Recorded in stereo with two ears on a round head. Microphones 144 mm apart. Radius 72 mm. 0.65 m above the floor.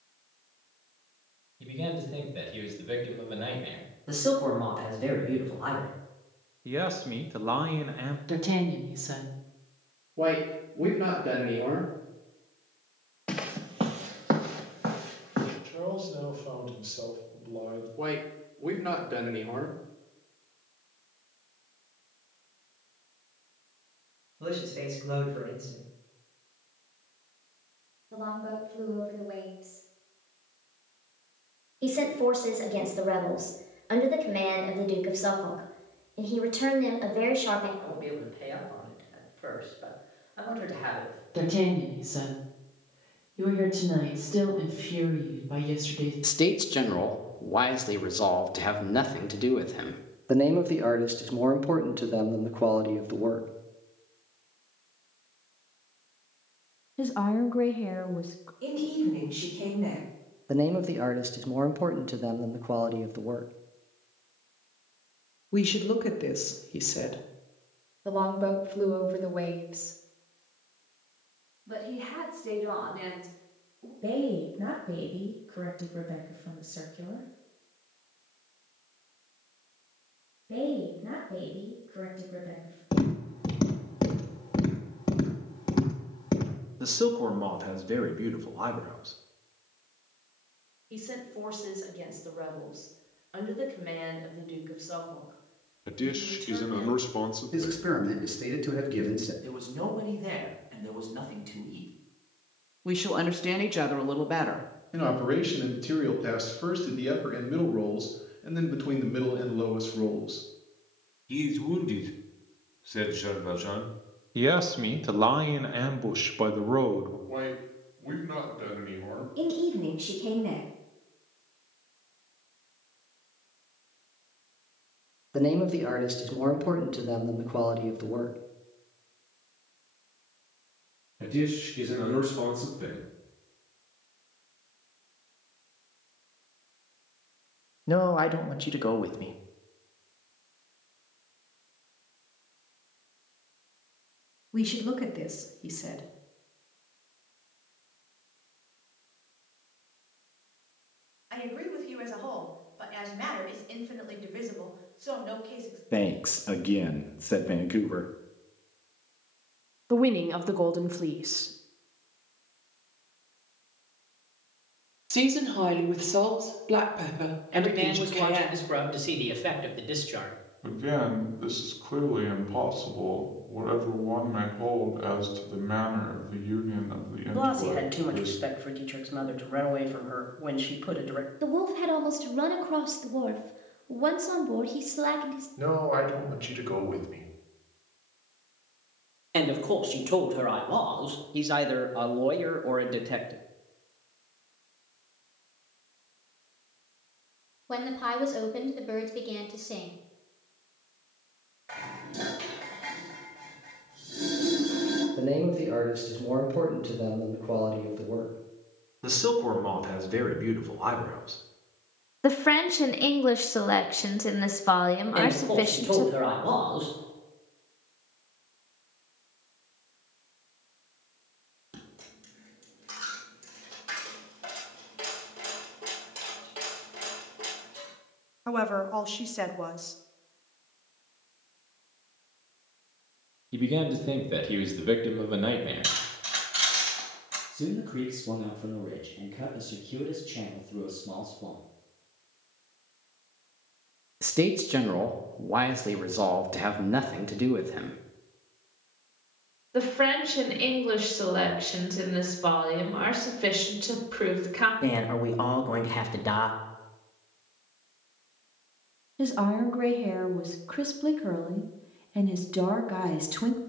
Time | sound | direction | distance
1.6 | a man speaking | 40° right (ahead or behind) | 3 m
4.1 | a man speaking | 20° right (ahead or behind) | 1.9 m
6.7 | a man speaking | 15° right (ahead or behind) | 0.6 m
8.3 | a woman speaking | 75° right (ahead or behind) | 1.8 m
10.2 | a man speaking | 50° right (ahead or behind) | 1.9 m
13.3 | footsteps | 10° left (ahead or behind) | 0.6 m
15.6 | a man speaking | 60° right (ahead or behind) | 3 m
18.0 | a man speaking | 35° right (ahead or behind) | 1.7 m
24.4 | a man speaking | 65° right (ahead or behind) | 3 m
28.1 | a woman speaking | 60° right (ahead or behind) | 2 m
31.8 | a woman speaking | 50° right (ahead or behind) | 2.5 m
37.8 | a man speaking | 60° right (ahead or behind) | 2.5 m
41.3 | a woman speaking | 40° right (ahead or behind) | 2.5 m
46.2 | a man speaking | 25° left (ahead or behind) | 0.7 m
50.3 | a man speaking | 15° right (ahead or behind) | 0.8 m
57.0 | a woman speaking | 10° left (ahead or behind) | 0.5 m
58.6 | a woman speaking | 60° right (ahead or behind) | 2.5 m
60.5 | a man speaking | 15° right (ahead or behind) | 0.5 m
65.5 | a woman speaking | 40° left (ahead or behind) | 0.9 m
68.0 | a woman speaking | 10° right (ahead or behind) | 1.2 m
71.7 | a woman speaking | 75° right (ahead or behind) | 4 m
74.0 | a woman speaking | 25° right (ahead or behind) | 3 m
80.5 | a woman speaking | 40° right (ahead or behind) | 3.5 m
82.9 | tapping | 25° left (ahead or behind) | 0.9 m
86.8 | a man speaking | 20° right (ahead or behind) | 0.9 m
90.9 | a woman speaking | 55° right (ahead or behind) | 3 m
95.9 | a man speaking | 30° left (ahead or behind) | 0.7 m
97.5 | a man speaking | 30° right (ahead or behind) | 1.8 m
99.4 | a man speaking | 70° right (ahead or behind) | 3 m
102.8 | a woman speaking | 5° right (ahead or behind) | 0.5 m
104.9 | a man speaking | centre (ahead or behind) | 1.2 m
111.3 | a man speaking | 5° left (ahead or behind) | 1.3 m
114.3 | a man speaking | 25° right (ahead or behind) | 0.6 m
117.3 | a man speaking | 55° right (ahead or behind) | 3 m
119.4 | a woman speaking | 45° right (ahead or behind) | 1.2 m
125.3 | a man speaking | 5° right (ahead or behind) | 1.3 m
131.2 | a man speaking | 45° right (ahead or behind) | 3.5 m
137.9 | a man speaking | 25° left (ahead or behind) | 0.6 m
144.5 | a woman speaking | centre (ahead or behind) | 1.5 m
151.3 | a woman speaking | 60° right (ahead or behind) | 2.5 m
155.9 | a man speaking | 10° left (ahead or behind) | 0.6 m
159.9 | a woman speaking | 15° right (ahead or behind) | 0.5 m
165.1 | a woman speaking | 35° right (ahead or behind) | 1.2 m
167.5 | a man speaking | 55° right (ahead or behind) | 1.6 m
170.6 | a man speaking | 25° right (ahead or behind) | 1.8 m
177.3 | a woman speaking | 10° right (ahead or behind) | 1.2 m
181.4 | a woman speaking | 50° right (ahead or behind) | 0.8 m
185.6 | a man speaking | 60° right (ahead or behind) | 1.8 m
189.3 | a man speaking | 45° right (ahead or behind) | 1.4 m
191.3 | a man speaking | 25° right (ahead or behind) | 0.7 m
197.7 | a woman speaking | centre (ahead or behind) | 1.0 m
201.7 | dishes clattering | 55° right (ahead or behind) | 1.8 m
205.2 | a man speaking | 45° right (ahead or behind) | 2.5 m
209.0 | a man speaking | 20° right (ahead or behind) | 1.6 m
212.2 | a woman speaking | 15° left (ahead or behind) | 0.5 m
215.2 | a man speaking | 45° right (ahead or behind) | 2.5 m
221.7 | a dropped coin | 55° right (ahead or behind) | 3 m
228.5 | a woman speaking | centre (ahead or behind) | 0.7 m
233.5 | a man speaking | 30° right (ahead or behind) | 0.8 m
235.8 | cutlery clinking | 40° right (ahead or behind) | 2 m
237.5 | a man speaking | 30° right (ahead or behind) | 3.5 m
244.2 | a man speaking | 15° right (ahead or behind) | 0.6 m
249.7 | a woman speaking | 30° right (ahead or behind) | 2 m
254.8 | a man speaking | 20° left (ahead or behind) | 0.9 m
259.2 | a woman speaking | 10° right (ahead or behind) | 0.9 m